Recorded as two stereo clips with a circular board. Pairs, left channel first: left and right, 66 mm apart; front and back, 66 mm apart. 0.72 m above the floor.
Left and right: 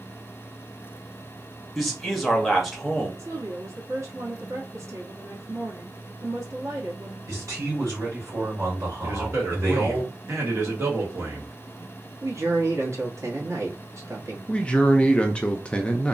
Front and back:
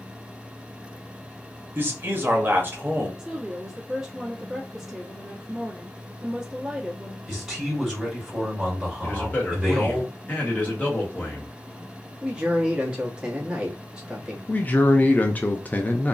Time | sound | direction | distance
1.8 | a man speaking | 175° left | 1.0 m
3.2 | a woman speaking | 100° right | 1.2 m
7.3 | a man speaking | 100° right | 1.7 m
9.0 | a man speaking | 65° right | 1.3 m
12.2 | a man speaking | 110° right | 1.1 m
14.5 | a man speaking | 35° left | 0.5 m